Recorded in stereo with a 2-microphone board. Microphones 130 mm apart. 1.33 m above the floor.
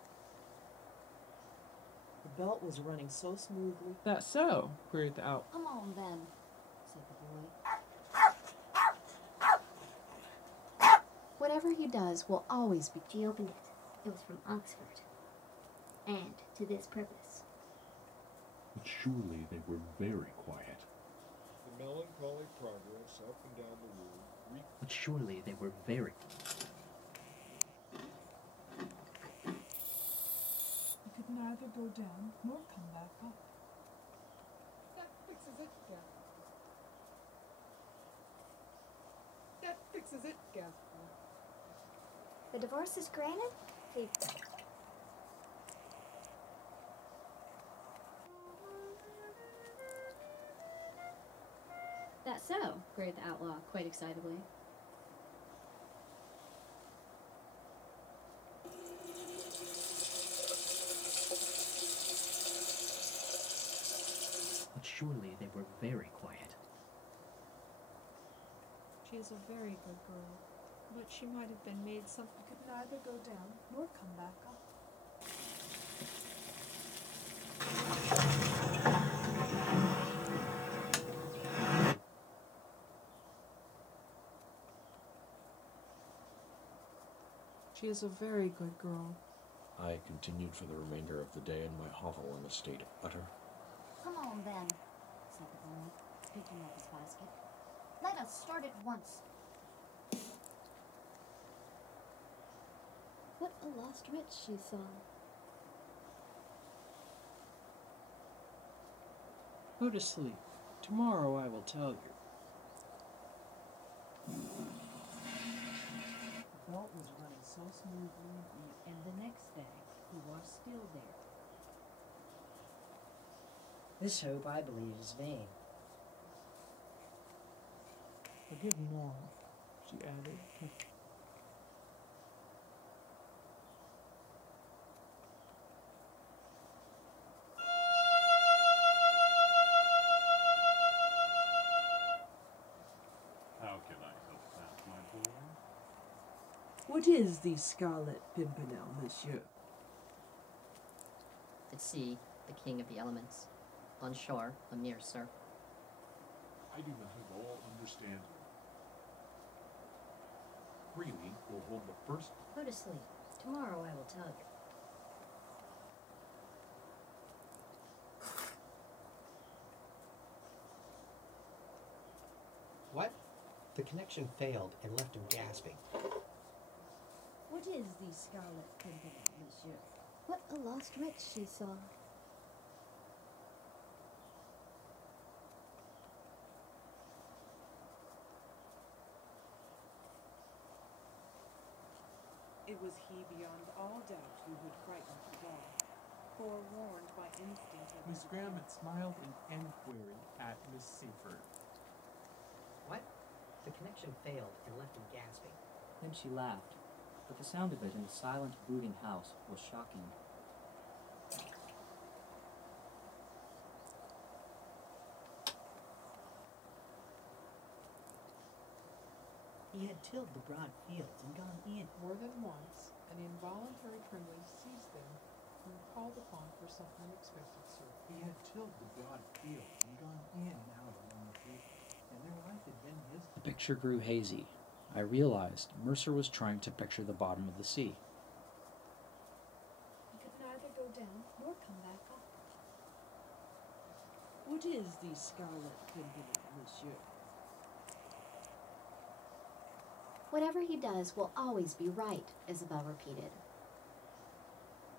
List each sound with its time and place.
2.2 s a woman speaking: 65° left (ahead or behind), 0.9 m
4.0 s a woman speaking: 40° left (ahead or behind), 0.6 m
5.5 s a woman speaking: 30° left (ahead or behind), 0.8 m
7.7 s a dog barking: 25° left (ahead or behind), 0.7 m
11.4 s a woman speaking: 25° left (ahead or behind), 0.6 m
13.1 s a woman speaking: 35° left (ahead or behind), 1.8 m
18.8 s a man speaking: 65° right (ahead or behind), 0.5 m
21.6 s a man speaking: 75° right (ahead or behind), 0.7 m
24.8 s a man speaking: 5° left (ahead or behind), 0.7 m
26.2 s chewing: centre (ahead or behind), 1.3 m
29.7 s keys jangling: 40° right (ahead or behind), 0.6 m
31.1 s a woman speaking: 60° left (ahead or behind), 1.3 m
35.0 s a woman speaking: 40° right (ahead or behind), 1.1 m
39.6 s a woman speaking: 70° left (ahead or behind), 1.1 m
42.5 s a woman speaking: 30° left (ahead or behind), 0.8 m
44.2 s a splash: 20° right (ahead or behind), 0.6 m
48.2 s a flute: 25° right (ahead or behind), 1.8 m
52.2 s a woman speaking: 30° right (ahead or behind), 1.2 m
58.6 s a running tap: 50° left (ahead or behind), 1.2 m
64.8 s a man speaking: 5° right (ahead or behind), 0.7 m
69.0 s a woman speaking: 55° left (ahead or behind), 0.6 m
72.4 s a woman speaking: 25° right (ahead or behind), 0.9 m
75.2 s boiling: 15° right (ahead or behind), 0.9 m
77.6 s a sliding door: 20° right (ahead or behind), 0.7 m
80.9 s tapping: centre (ahead or behind), 0.5 m
87.8 s a woman speaking: 30° left (ahead or behind), 0.6 m
89.8 s a man speaking: 50° left (ahead or behind), 0.7 m
94.0 s a woman speaking: 25° left (ahead or behind), 1.8 m
100.1 s a snare drum: 50° left (ahead or behind), 0.7 m
103.4 s a woman speaking: 45° left (ahead or behind), 0.6 m
109.8 s a woman speaking: 55° right (ahead or behind), 0.5 m
114.2 s a toilet flushing: 40° right (ahead or behind), 1.2 m
116.5 s a woman speaking: 25° left (ahead or behind), 1.8 m
118.8 s a woman speaking: 40° right (ahead or behind), 0.6 m
124.0 s a man speaking: 40° left (ahead or behind), 1.4 m
128.5 s a woman speaking: 60° left (ahead or behind), 0.6 m
130.8 s a finger snap: 35° left (ahead or behind), 0.7 m
137.6 s a violin: 60° left (ahead or behind), 1.1 m
143.6 s a man speaking: 30° right (ahead or behind), 0.9 m
146.9 s a woman speaking: 20° left (ahead or behind), 0.8 m
151.7 s a man speaking: 5° left (ahead or behind), 1.1 m
156.7 s a man speaking: 40° right (ahead or behind), 0.8 m
160.9 s a man speaking: 5° left (ahead or behind), 1.3 m
162.6 s a woman speaking: 5° left (ahead or behind), 1.5 m
168.2 s crushing: 30° left (ahead or behind), 2.0 m
172.9 s a man speaking: 55° right (ahead or behind), 1.0 m
175.0 s a drawer: 40° right (ahead or behind), 1.0 m
177.5 s a woman speaking: 25° left (ahead or behind), 1.7 m
180.3 s a woman speaking: 25° right (ahead or behind), 0.7 m
192.7 s a woman speaking: 70° left (ahead or behind), 0.8 m
198.1 s a man speaking: 20° left (ahead or behind), 0.8 m
202.8 s a man speaking: 15° left (ahead or behind), 1.4 m
206.0 s a man speaking: 40° right (ahead or behind), 1.2 m
211.3 s a splash: 60° left (ahead or behind), 1.2 m
215.5 s a clap: 30° right (ahead or behind), 1.7 m
219.7 s a man speaking: 60° right (ahead or behind), 1.0 m
222.0 s a woman speaking: 30° right (ahead or behind), 1.6 m
228.1 s a man speaking: 25° left (ahead or behind), 1.3 m
233.4 s a man speaking: 45° left (ahead or behind), 0.6 m
240.1 s a woman speaking: 65° left (ahead or behind), 1.2 m
244.5 s a woman speaking: 50° left (ahead or behind), 0.7 m
250.3 s a woman speaking: 10° right (ahead or behind), 1.3 m